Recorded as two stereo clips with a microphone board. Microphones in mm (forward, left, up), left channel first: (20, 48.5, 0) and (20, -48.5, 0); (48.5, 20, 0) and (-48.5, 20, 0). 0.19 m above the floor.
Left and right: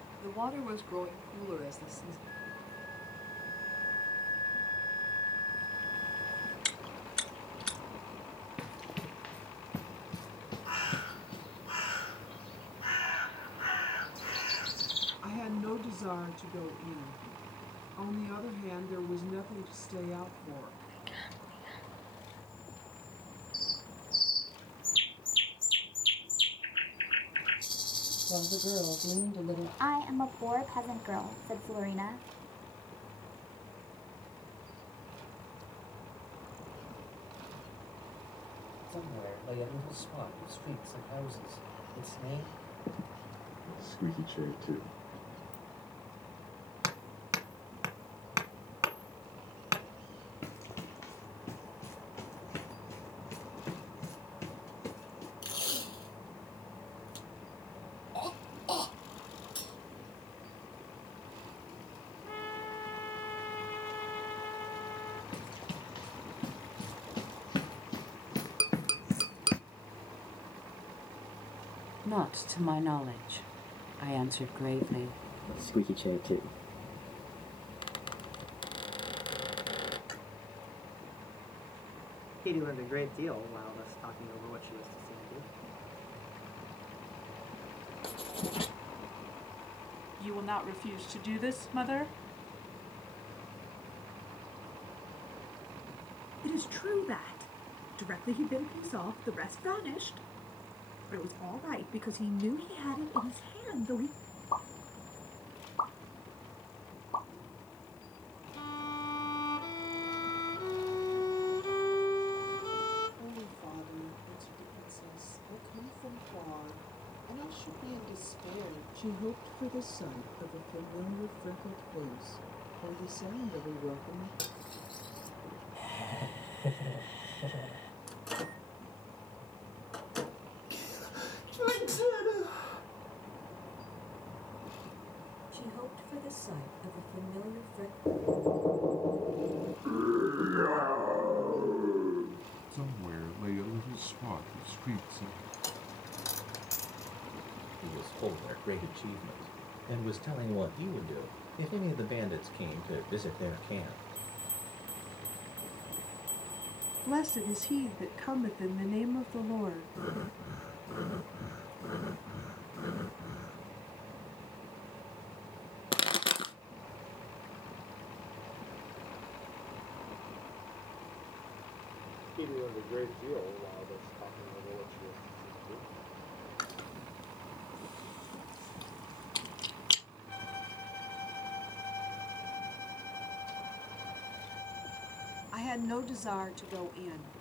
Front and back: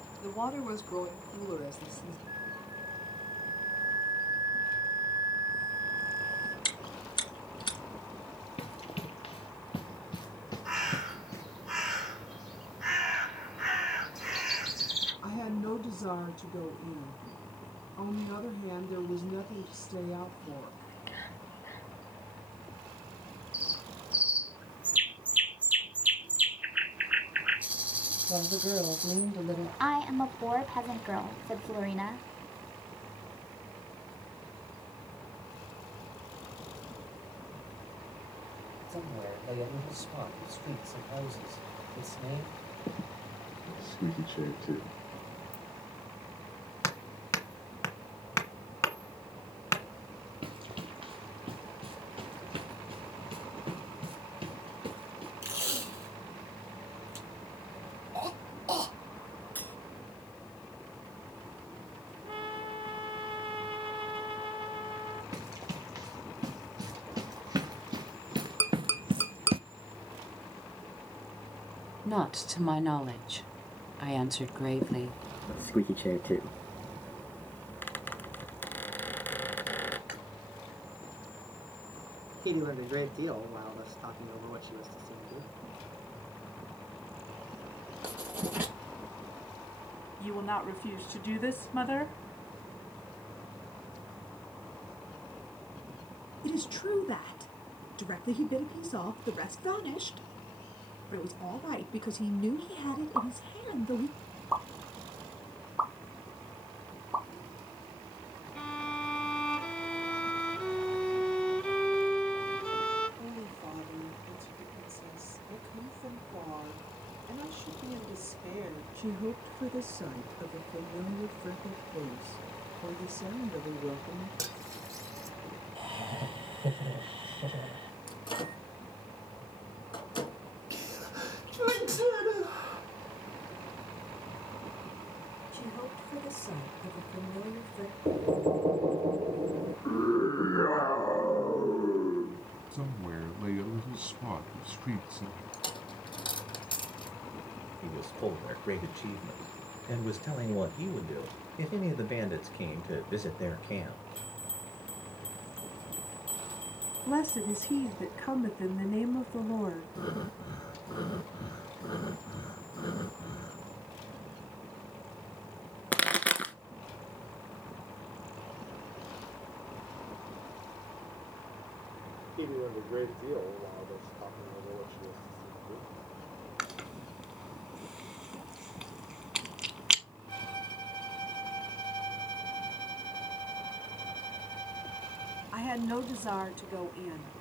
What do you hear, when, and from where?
0.2 s a woman speaking: 55° right, 1.1 m; by 2.2 s straight ahead, 1.9 m
2.3 s a flute: 135° left, 3 m
6.7 s chewing: 10° left, 2.5 m
8.6 s running footsteps: 10° right, 1.3 m; by 11.4 s 60° left, 2 m
10.7 s a bird: 95° left, 3 m
15.2 s a woman speaking: 5° left, 1.8 m
20.8 s whispering: straight ahead, 1.2 m
23.5 s a bird: 105° left, 0.9 m
28.3 s a woman speaking: 90° left, 3 m
29.8 s a woman speaking: 105° right, 1.0 m
38.9 s a man speaking: 130° left, 5.5 m
42.9 s a squeak: 40° left, 1.9 m
45.5 s a ringtone: 160° left, 4.5 m
46.8 s hammering: 45° right, 1.7 m
50.4 s running footsteps: 150° left, 1.7 m
55.4 s tape being pulled: 125° left, 3 m
58.1 s a cough: 125° left, 5 m
59.5 s cutlery clinking: 70° left, 1.3 m
62.2 s a trumpet: 160° left, 2.5 m
65.3 s running footsteps: 125° left, 3.5 m; by 69.6 s 170° left, 0.6 m
68.6 s tapping: 60° right, 1.3 m
72.0 s a woman speaking: 95° right, 1.0 m
74.8 s a squeak: 70° left, 0.8 m
80.1 s chewing: 110° left, 3.5 m
82.5 s a man speaking: 150° left, 1.9 m
88.0 s writing: 110° left, 3 m
90.2 s a woman speaking: 5° left, 1.6 m
96.4 s a woman speaking: 20° left, 2 m
103.2 s a pop: 100° left, 1.3 m
108.5 s a violin: 75° left, 1.0 m
113.2 s a woman speaking: 120° left, 4 m
119.0 s a woman speaking: 120° left, 2.5 m
124.4 s cutlery clinking: 125° left, 5.5 m
125.8 s laughter: 155° left, 4 m
128.1 s a microwave: 5° left, 1.9 m
130.7 s a sneeze: 135° left, 1.8 m
135.5 s a woman speaking: 45° right, 1.7 m
138.1 s knocking: 145° left, 4 m
139.8 s a scream: 35° right, 1.9 m
142.7 s a man speaking: 125° right, 1.7 m
145.5 s a dropped coin: 30° left, 0.9 m
147.8 s a man speaking: 55° left, 3 m
154.2 s a bell: 160° left, 4 m
157.1 s a woman speaking: 15° right, 1.2 m
159.9 s breathing: 35° left, 1.1 m
165.9 s a pop: 75° left, 1.1 m
172.4 s a man speaking: 140° left, 5 m
176.6 s chewing: 100° left, 0.9 m
180.3 s a violin: 25° left, 2.5 m
185.5 s a woman speaking: 165° right, 1.0 m